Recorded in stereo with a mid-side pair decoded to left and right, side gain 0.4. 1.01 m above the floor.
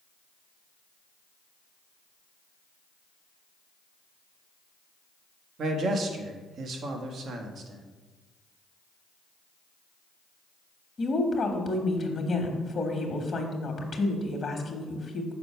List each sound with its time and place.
5.6 s a man speaking: 65° right, 1.2 m
11.0 s a woman speaking: 45° left, 1.2 m